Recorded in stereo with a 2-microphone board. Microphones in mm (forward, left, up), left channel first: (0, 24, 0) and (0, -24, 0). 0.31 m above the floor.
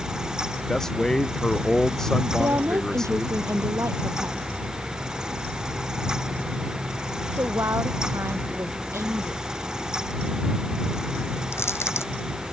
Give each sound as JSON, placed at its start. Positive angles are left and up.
{"t": 0.7, "sound": "a man speaking", "side_deg": 15}
{"t": 2.4, "sound": "a woman speaking", "side_deg": -75}
{"t": 7.3, "sound": "a woman speaking", "side_deg": -75}
{"t": 11.5, "sound": "crushing", "side_deg": 65}